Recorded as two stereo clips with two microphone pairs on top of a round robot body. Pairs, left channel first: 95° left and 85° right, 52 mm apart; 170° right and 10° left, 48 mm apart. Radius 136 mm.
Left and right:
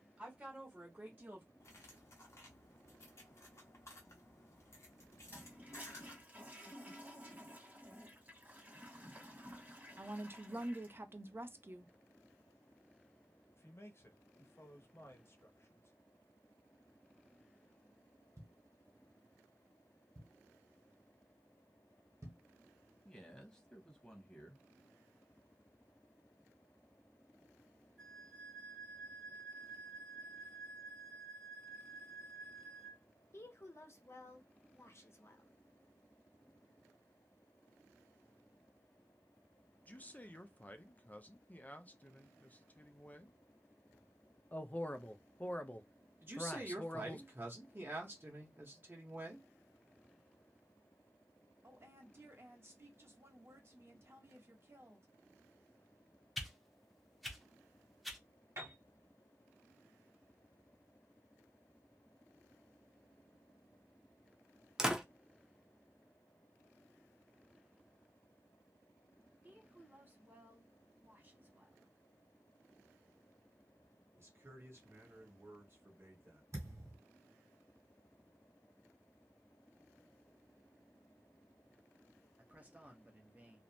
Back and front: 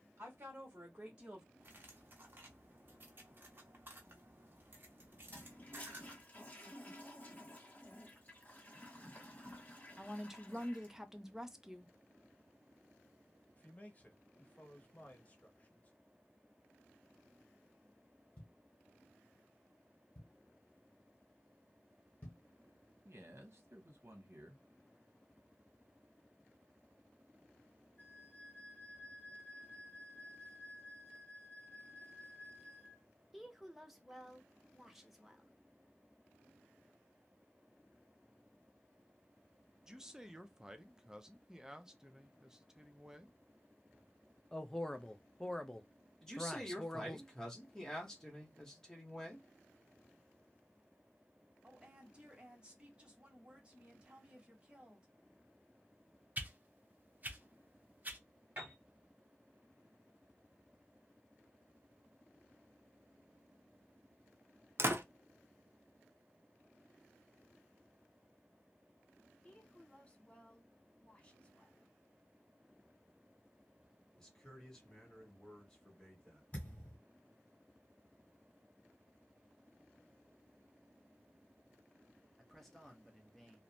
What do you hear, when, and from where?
0.2 s a woman speaking: 25° right, 1.4 m; by 1.5 s 75° right, 1.1 m
1.6 s cutlery clinking: 60° left, 0.5 m
5.3 s a toilet flushing: 130° right, 1.4 m
10.0 s a woman speaking: 80° right, 0.6 m
13.6 s a man speaking: 135° left, 1.0 m
18.4 s a thud: 105° right, 1.3 m
23.1 s a man speaking: 15° left, 1.0 m
28.0 s a flute: 175° right, 1.3 m
33.3 s a woman speaking: 105° left, 1.0 m
39.9 s a man speaking: 95° left, 0.7 m
44.5 s a man speaking: 140° left, 0.5 m
46.2 s a man speaking: 105° right, 1.3 m
51.6 s a woman speaking: 60° right, 1.3 m
56.4 s a whoosh: 5° right, 0.9 m
58.6 s a piano: 45° right, 1.3 m
64.8 s a door slam: 15° right, 0.7 m
69.4 s a woman speaking: 120° right, 1.6 m
74.2 s a man speaking: 100° right, 1.7 m
76.5 s a thud: 100° right, 1.5 m
82.4 s a man speaking: 100° right, 1.2 m